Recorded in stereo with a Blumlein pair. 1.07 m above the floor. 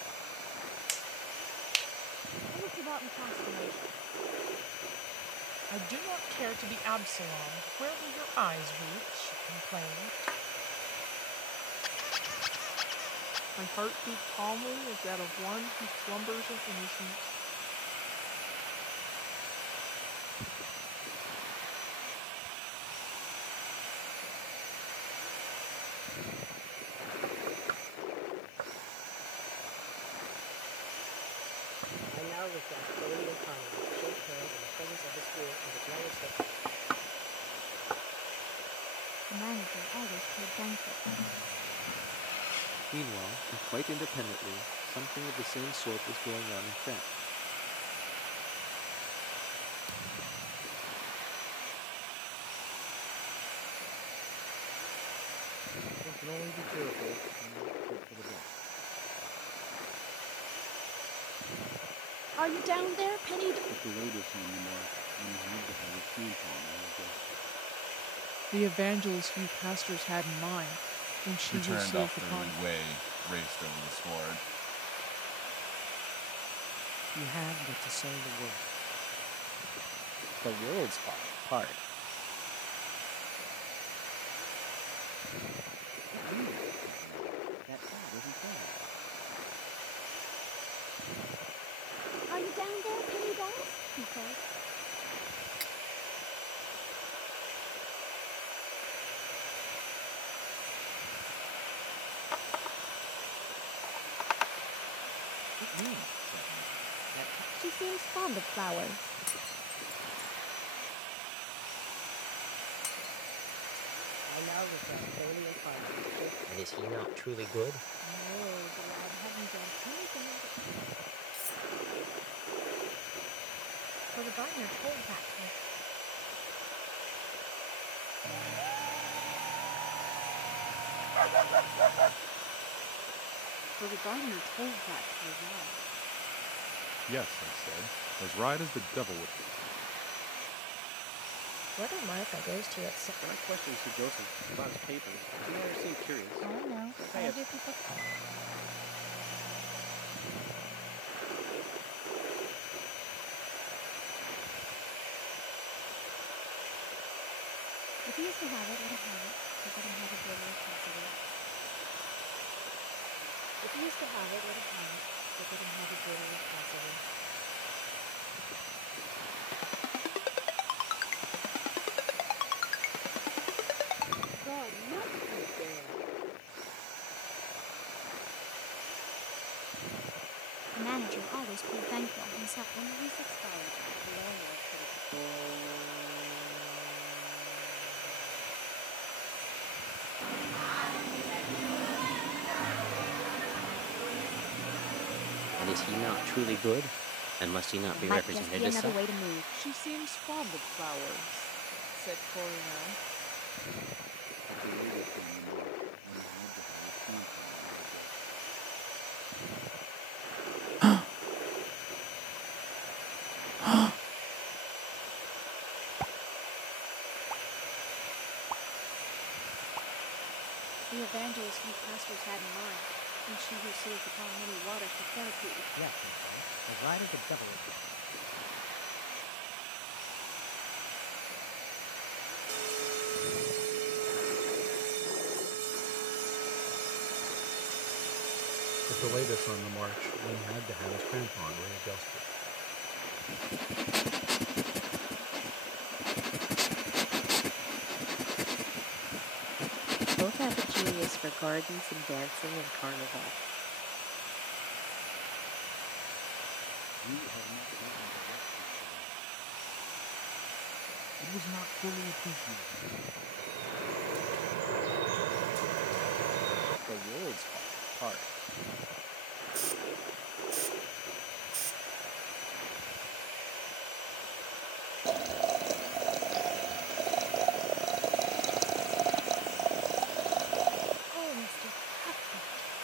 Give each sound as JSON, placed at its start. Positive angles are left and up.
{"t": 0.9, "sound": "a finger snap", "azimuth_deg": -10}
{"t": 2.5, "sound": "a woman speaking", "azimuth_deg": -35}
{"t": 5.7, "sound": "a woman speaking", "azimuth_deg": -35}
{"t": 10.2, "sound": "a clap", "azimuth_deg": 5}
{"t": 11.8, "sound": "a squeak", "azimuth_deg": 30}
{"t": 13.6, "sound": "a woman speaking", "azimuth_deg": 5}
{"t": 20.4, "sound": "tearing paper", "azimuth_deg": -20}
{"t": 27.2, "sound": "knocking", "azimuth_deg": -65}
{"t": 32.1, "sound": "a man speaking", "azimuth_deg": -35}
{"t": 36.4, "sound": "knocking", "azimuth_deg": -15}
{"t": 39.3, "sound": "a woman speaking", "azimuth_deg": 25}
{"t": 41.0, "sound": "a bird", "azimuth_deg": 65}
{"t": 42.9, "sound": "a man speaking", "azimuth_deg": 15}
{"t": 49.9, "sound": "a thud", "azimuth_deg": -55}
{"t": 56.0, "sound": "a man speaking", "azimuth_deg": -5}
{"t": 62.4, "sound": "a woman speaking", "azimuth_deg": -25}
{"t": 63.7, "sound": "a man speaking", "azimuth_deg": -20}
{"t": 68.5, "sound": "a woman speaking", "azimuth_deg": -15}
{"t": 71.5, "sound": "a man speaking", "azimuth_deg": -20}
{"t": 77.2, "sound": "a man speaking", "azimuth_deg": 0}
{"t": 80.4, "sound": "a man speaking", "azimuth_deg": -30}
{"t": 86.1, "sound": "a man speaking", "azimuth_deg": -60}
{"t": 92.3, "sound": "a woman speaking", "azimuth_deg": 10}
{"t": 95.6, "sound": "cutlery clinking", "azimuth_deg": 0}
{"t": 102.3, "sound": "a running tap", "azimuth_deg": 25}
{"t": 105.6, "sound": "a man speaking", "azimuth_deg": -60}
{"t": 107.5, "sound": "a woman speaking", "azimuth_deg": 10}
{"t": 109.3, "sound": "breaking glass", "azimuth_deg": 25}
{"t": 114.3, "sound": "a man speaking", "azimuth_deg": -65}
{"t": 116.5, "sound": "a man speaking", "azimuth_deg": -20}
{"t": 118.0, "sound": "a woman speaking", "azimuth_deg": -50}
{"t": 121.3, "sound": "cutlery clinking", "azimuth_deg": 10}
{"t": 124.1, "sound": "a woman speaking", "azimuth_deg": -45}
{"t": 128.2, "sound": "a clap", "azimuth_deg": -40}
{"t": 131.2, "sound": "a dog barking", "azimuth_deg": -65}
{"t": 133.8, "sound": "a woman speaking", "azimuth_deg": 20}
{"t": 137.1, "sound": "a man speaking", "azimuth_deg": 5}
{"t": 141.8, "sound": "a woman speaking", "azimuth_deg": -10}
{"t": 143.2, "sound": "a man speaking", "azimuth_deg": -55}
{"t": 146.4, "sound": "a woman speaking", "azimuth_deg": -30}
{"t": 147.8, "sound": "a microwave", "azimuth_deg": -15}
{"t": 158.1, "sound": "a woman speaking", "azimuth_deg": 35}
{"t": 163.6, "sound": "a woman speaking", "azimuth_deg": -60}
{"t": 169.5, "sound": "a ringtone", "azimuth_deg": 45}
{"t": 174.4, "sound": "a woman speaking", "azimuth_deg": -25}
{"t": 180.8, "sound": "a woman speaking", "azimuth_deg": 15}
{"t": 182.8, "sound": "a woman speaking", "azimuth_deg": 55}
{"t": 185.1, "sound": "a guitar", "azimuth_deg": -45}
{"t": 190.2, "sound": "singing", "azimuth_deg": -35}
{"t": 195.6, "sound": "a man speaking", "azimuth_deg": -30}
{"t": 197.9, "sound": "a woman speaking", "azimuth_deg": 45}
{"t": 199.5, "sound": "a woman speaking", "azimuth_deg": -10}
{"t": 204.5, "sound": "a man speaking", "azimuth_deg": -70}
{"t": 210.8, "sound": "a gasp", "azimuth_deg": -25}
{"t": 216.0, "sound": "a pop", "azimuth_deg": -25}
{"t": 220.9, "sound": "a woman speaking", "azimuth_deg": -15}
{"t": 225.8, "sound": "a man speaking", "azimuth_deg": 70}
{"t": 232.5, "sound": "an alarm", "azimuth_deg": -55}
{"t": 238.9, "sound": "a man speaking", "azimuth_deg": -25}
{"t": 243.3, "sound": "breathing", "azimuth_deg": 10}
{"t": 250.2, "sound": "a woman speaking", "azimuth_deg": -10}
{"t": 257.0, "sound": "a man speaking", "azimuth_deg": 55}
{"t": 261.2, "sound": "a man speaking", "azimuth_deg": 25}
{"t": 263.2, "sound": "dripping", "azimuth_deg": -55}
{"t": 266.9, "sound": "a man speaking", "azimuth_deg": -15}
{"t": 269.5, "sound": "a hiss", "azimuth_deg": -30}
{"t": 275.1, "sound": "boiling", "azimuth_deg": -30}
{"t": 281.1, "sound": "a woman speaking", "azimuth_deg": -35}